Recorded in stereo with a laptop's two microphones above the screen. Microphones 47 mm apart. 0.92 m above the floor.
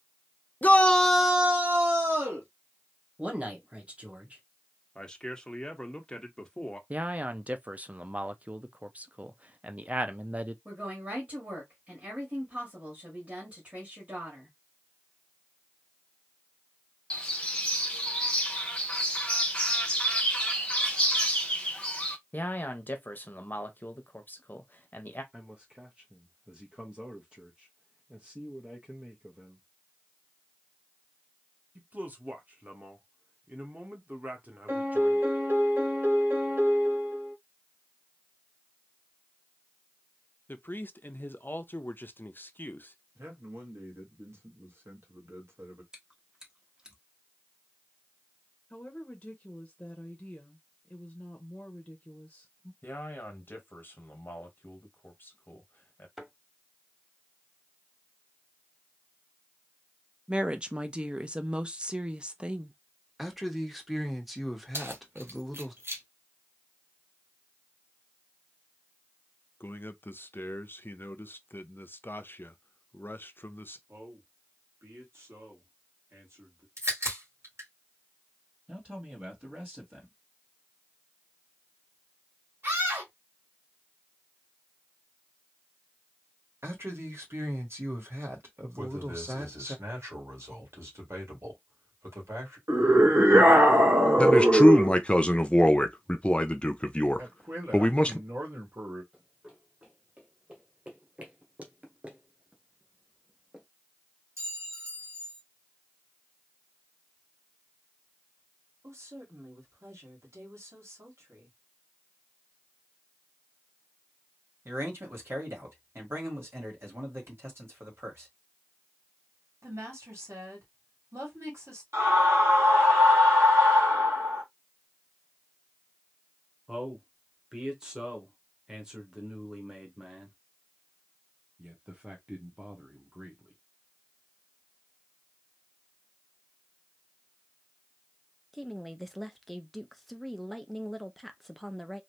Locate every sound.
0.6 s a shout: 35° left (ahead or behind), 0.6 m; by 2.5 s 55° right (ahead or behind), 1.1 m
3.2 s a man speaking: 25° right (ahead or behind), 1.0 m
5.0 s a man speaking: 15° left (ahead or behind), 1.0 m
6.9 s a man speaking: 30° right (ahead or behind), 0.5 m
10.7 s a woman speaking: 30° right (ahead or behind), 1.4 m
17.1 s a bird: 20° left (ahead or behind), 0.9 m
22.3 s a man speaking: 40° left (ahead or behind), 0.8 m
25.3 s a man speaking: 20° right (ahead or behind), 0.9 m
31.8 s a man speaking: 35° right (ahead or behind), 0.9 m
34.7 s a piano: 45° right (ahead or behind), 0.9 m
40.5 s a man speaking: 40° left (ahead or behind), 0.5 m
43.1 s a man speaking: 60° right (ahead or behind), 1.7 m
45.9 s chewing: 15° right (ahead or behind), 1.2 m
48.7 s a woman speaking: 25° left (ahead or behind), 0.8 m
52.8 s a man speaking: 45° left (ahead or behind), 1.2 m
56.2 s a thud: 10° right (ahead or behind), 1.5 m
60.3 s a woman speaking: 20° right (ahead or behind), 0.7 m
63.2 s a man speaking: 5° right (ahead or behind), 1.2 m
64.7 s keys jangling: 55° right (ahead or behind), 0.6 m
69.6 s a man speaking: 45° left (ahead or behind), 0.5 m
73.9 s a man speaking: 60° right (ahead or behind), 1.7 m
76.8 s a crack: 70° right (ahead or behind), 2.0 m
78.7 s a man speaking: 35° right (ahead or behind), 1.6 m
82.6 s a scream: 45° right (ahead or behind), 1.5 m
86.6 s a man speaking: 60° right (ahead or behind), 1.4 m
88.8 s a man speaking: 70° right (ahead or behind), 2.0 m
92.7 s a scream: 60° right (ahead or behind), 1.6 m
94.2 s a man speaking: 20° left (ahead or behind), 0.5 m
97.2 s a man speaking: 60° right (ahead or behind), 1.5 m
99.1 s running footsteps: 20° right (ahead or behind), 1.9 m; by 103.7 s 15° right (ahead or behind), 1.1 m
104.4 s a clink: 75° right (ahead or behind), 2 m
108.8 s a woman speaking: 80° right, 1.9 m
114.7 s a man speaking: 60° right (ahead or behind), 1.5 m
119.6 s a woman speaking: 75° right (ahead or behind), 2 m
121.9 s a scream: 70° right (ahead or behind), 1.9 m
126.7 s a man speaking: 15° right (ahead or behind), 1.0 m
131.6 s a man speaking: 20° right (ahead or behind), 0.8 m
138.5 s a woman speaking: centre (ahead or behind), 0.5 m